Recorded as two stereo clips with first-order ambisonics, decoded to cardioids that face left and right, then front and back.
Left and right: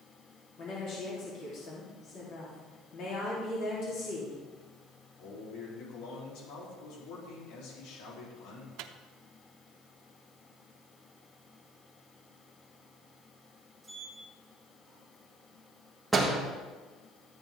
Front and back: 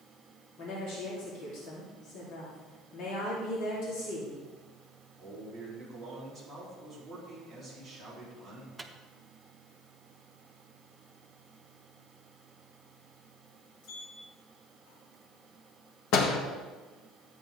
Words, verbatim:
Whenever she executes them, said Ralph, may I be there to see. Old Beard Nickelon's mouth was working as he shouted on.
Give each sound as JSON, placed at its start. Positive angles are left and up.
{"t": 0.6, "sound": "a woman speaking", "azimuth_deg": 40, "distance_m": 3.0}
{"t": 5.2, "sound": "a man speaking", "azimuth_deg": 90, "distance_m": 3.5}
{"t": 8.8, "sound": "a microwave", "azimuth_deg": -95, "distance_m": 0.7}
{"t": 13.8, "sound": "a sliding door", "azimuth_deg": 0, "distance_m": 3.0}
{"t": 16.1, "sound": "a door slam", "azimuth_deg": -10, "distance_m": 1.5}